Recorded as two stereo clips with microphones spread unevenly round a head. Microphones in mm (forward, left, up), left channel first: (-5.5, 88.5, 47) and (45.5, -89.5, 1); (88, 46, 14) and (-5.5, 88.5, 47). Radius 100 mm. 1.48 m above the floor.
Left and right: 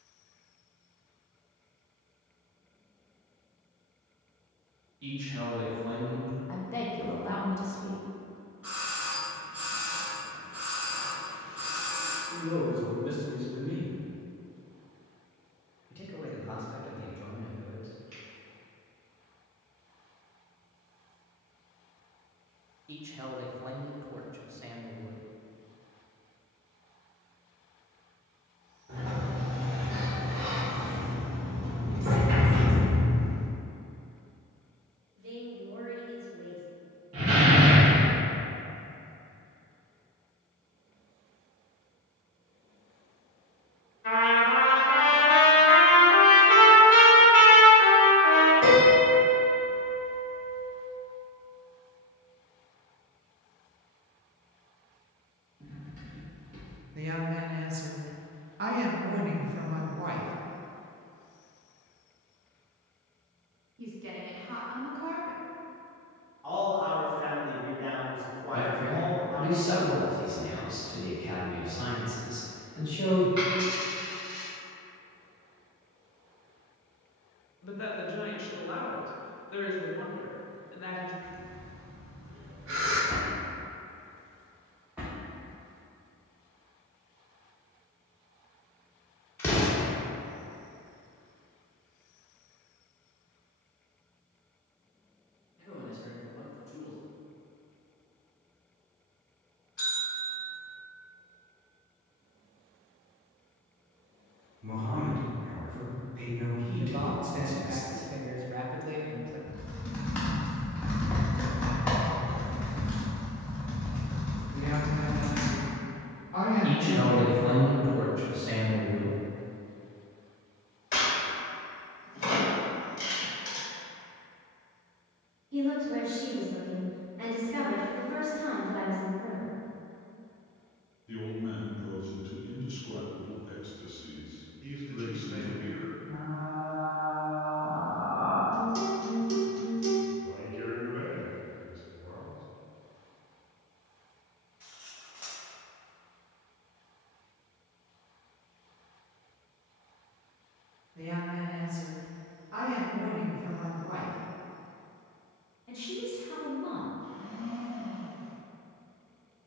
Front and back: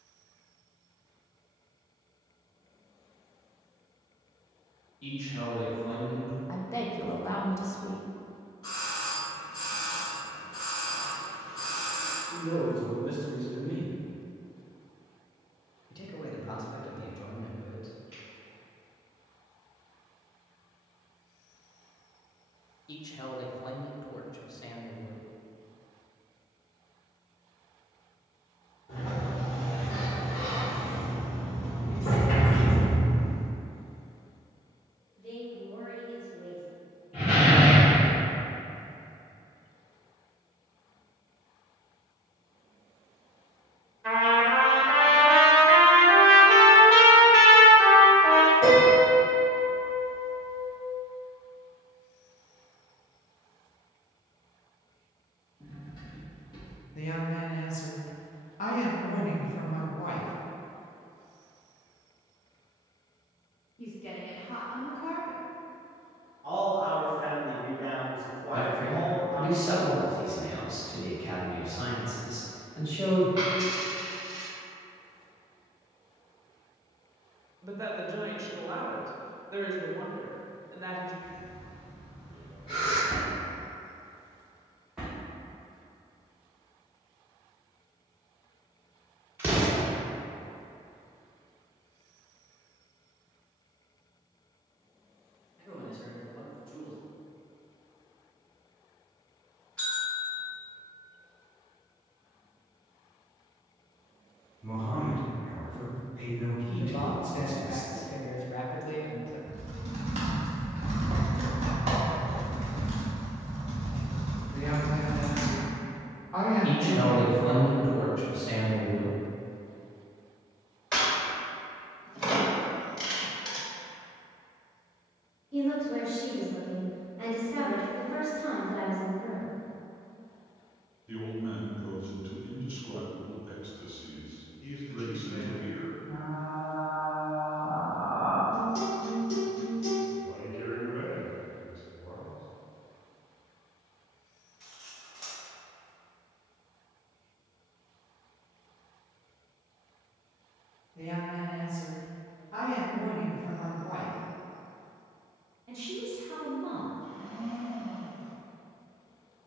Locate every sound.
5.0 s a man speaking: 45° right, 1.3 m
6.5 s a woman speaking: 45° left, 0.5 m
8.6 s a doorbell: straight ahead, 1.5 m
12.3 s a man speaking: 135° right, 1.1 m
15.9 s a man speaking: 30° left, 0.9 m
18.1 s a finger snap: 130° right, 1.4 m
22.9 s a man speaking: 15° right, 0.5 m
28.9 s a sliding door: 40° right, 1.5 m
35.2 s a woman speaking: 80° right, 1.1 m
37.1 s a door slam: 95° right, 1.0 m
44.0 s a trumpet: 60° left, 1.9 m
48.6 s a piano: 65° right, 1.6 m
55.6 s cutlery clinking: 65° right, 0.8 m
57.0 s a woman speaking: 35° right, 0.5 m
63.8 s a woman speaking: 55° right, 1.0 m
66.4 s a man speaking: 160° right, 1.3 m
68.5 s a man speaking: 35° left, 2.0 m
73.4 s a dropped coin: 150° right, 1.9 m
77.6 s a woman speaking: 100° left, 0.8 m
81.2 s breathing: 75° right, 0.6 m
83.1 s a drawer: straight behind, 0.8 m
89.4 s an explosion: 155° left, 0.7 m
95.6 s a man speaking: 45° left, 1.5 m
99.8 s a bell: 70° left, 1.6 m
104.6 s a man speaking: 120° right, 1.0 m
106.8 s a man speaking: 25° right, 0.6 m
109.5 s typing on a keyboard: 175° right, 0.5 m
114.5 s a woman speaking: 55° left, 1.8 m
116.6 s a man speaking: 55° right, 1.1 m
120.9 s a crack: 55° left, 1.9 m
125.5 s a woman speaking: 125° right, 1.3 m
131.1 s a man speaking: 75° left, 1.5 m
134.6 s a man speaking: 25° right, 0.8 m
136.1 s frying: 40° left, 1.4 m
138.5 s a guitar: 80° right, 0.7 m
140.2 s a man speaking: 70° right, 1.5 m
144.6 s cutlery clinking: 175° left, 0.5 m
150.9 s a woman speaking: 90° right, 1.4 m
155.7 s a woman speaking: 150° left, 0.5 m
157.0 s a blender: 60° left, 1.3 m